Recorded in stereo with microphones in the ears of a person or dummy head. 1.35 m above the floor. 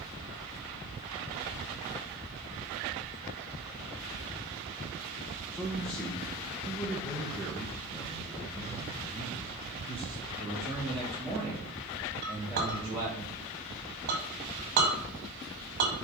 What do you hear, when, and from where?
5.5 s a man speaking: 10° left (ahead or behind), 1.2 m
10.4 s a man speaking: centre (ahead or behind), 2.5 m
12.2 s a clink: 55° right (ahead or behind), 1.5 m